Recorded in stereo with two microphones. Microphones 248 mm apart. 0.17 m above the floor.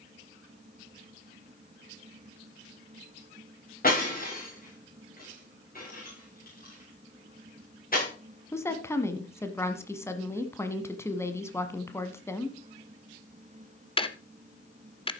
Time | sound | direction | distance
3.8 | breaking glass | 35° left (ahead or behind) | 7 m
8.5 | a woman speaking | 10° left (ahead or behind) | 1.3 m
14.0 | ticking | 20° left (ahead or behind) | 0.7 m